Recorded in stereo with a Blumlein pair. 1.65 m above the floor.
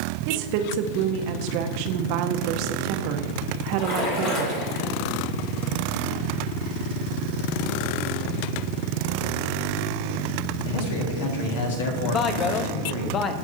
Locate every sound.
0.3 s a woman speaking: 45° right, 0.8 m
3.8 s a splash: 40° left, 2 m
10.6 s a man speaking: 55° left, 1.7 m
12.0 s a man speaking: 25° left, 0.8 m